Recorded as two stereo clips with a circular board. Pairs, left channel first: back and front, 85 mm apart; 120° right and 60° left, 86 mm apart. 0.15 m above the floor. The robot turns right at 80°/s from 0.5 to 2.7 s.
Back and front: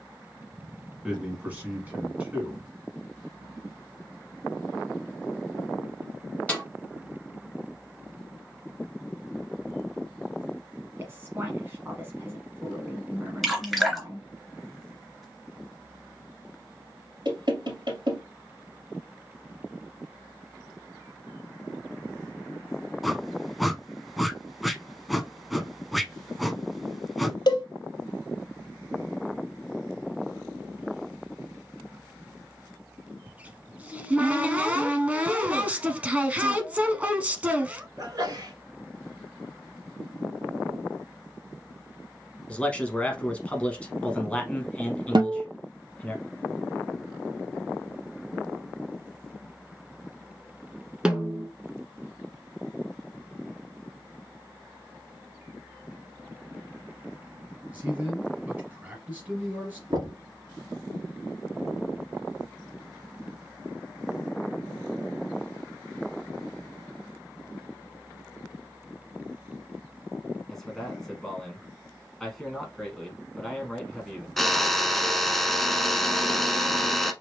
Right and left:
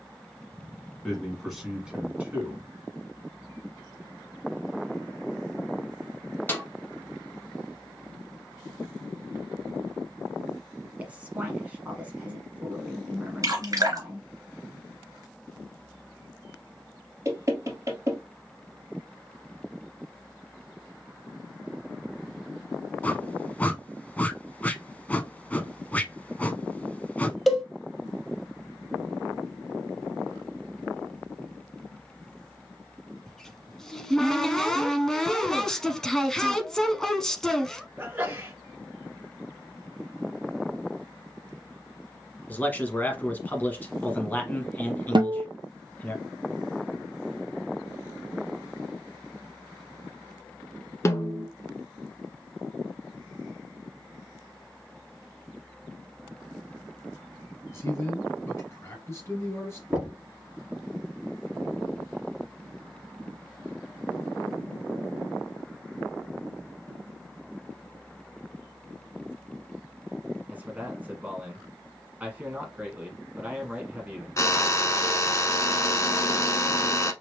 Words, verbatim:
Bid me proceed to two. It's swinish, all this peasant foolery, he murmured to himself. Heizung und Stift. His lectures were afterwards published both in Latin and English. Is he then much practiced in the artist? Said Balin. I fear not greatly, but I am right heavy.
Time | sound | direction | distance
1.0 | a man speaking | 60° right | 1.6 m
6.5 | a snare drum | 130° right | 1.2 m
11.0 | a woman speaking | 10° left | 1.1 m
13.4 | dripping | 90° left | 2.5 m
17.2 | knocking | 10° left | 1.9 m
23.0 | a whoosh | 90° right | 0.6 m
27.5 | a cowbell | 150° left | 0.9 m
33.3 | a cupboard door | 45° right | 0.6 m
38.0 | a sneeze | straight ahead | 2 m
42.5 | a man speaking | 135° right | 1.0 m
45.1 | a guitar | 30° left | 0.9 m
51.0 | a snare drum | 75° right | 0.7 m
57.7 | a man speaking | 70° right | 2.5 m
59.9 | knocking | 10° right | 1.8 m
70.5 | a man speaking | 105° left | 1.1 m
74.4 | a drill | 95° right | 0.6 m